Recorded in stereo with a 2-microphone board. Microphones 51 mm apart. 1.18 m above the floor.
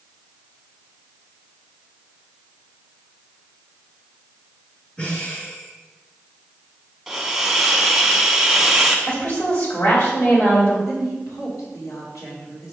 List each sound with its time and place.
5.0 s breathing: 30° left (ahead or behind), 2.5 m
7.1 s a hiss: 5° right (ahead or behind), 1.0 m
9.1 s a woman speaking: 50° left (ahead or behind), 3 m
10.8 s a woman speaking: 85° left, 3 m